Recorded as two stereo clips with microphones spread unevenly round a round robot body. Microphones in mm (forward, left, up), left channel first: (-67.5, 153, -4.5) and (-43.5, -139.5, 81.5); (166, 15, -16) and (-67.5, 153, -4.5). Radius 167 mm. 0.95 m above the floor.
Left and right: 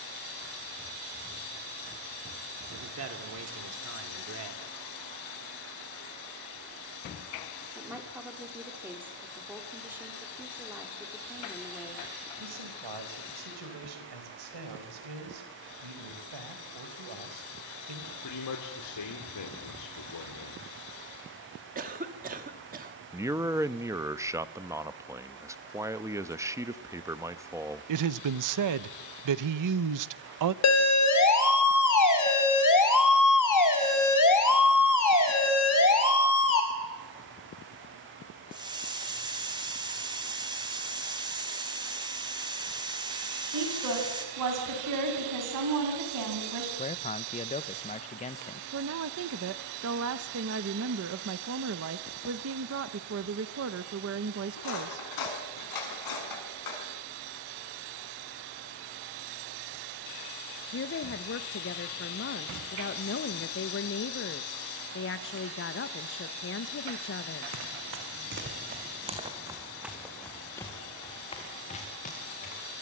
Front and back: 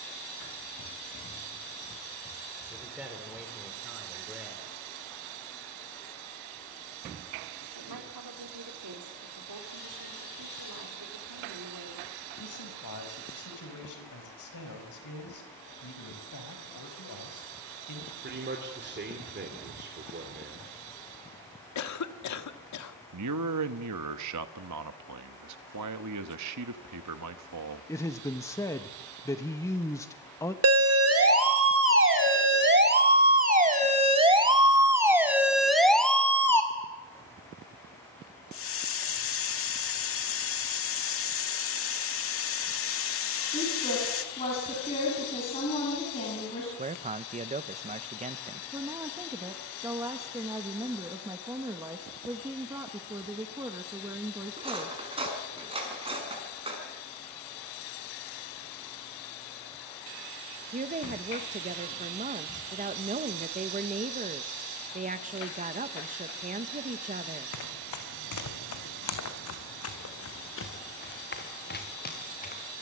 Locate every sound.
2.7 s a man speaking: 125° right, 2.5 m
7.8 s a woman speaking: 170° right, 3 m
12.4 s a man speaking: 70° right, 4.5 m
18.2 s a man speaking: 100° left, 3 m
21.8 s a cough: 20° right, 1.8 m
23.1 s a man speaking: 170° right, 1.0 m
27.9 s a man speaking: 110° right, 0.7 m
30.6 s a siren: 120° left, 3 m; by 36.6 s 50° left, 2.5 m
38.5 s a hiss: 5° right, 1.9 m
43.5 s a woman speaking: 105° right, 7.5 m
46.8 s a man speaking: 95° left, 0.8 m
48.7 s a woman speaking: 130° right, 1.0 m
54.6 s cutlery clinking: 80° left, 5.5 m
60.7 s a woman speaking: 90° left, 1.1 m
67.5 s running footsteps: 50° right, 3 m; by 72.6 s 30° left, 5 m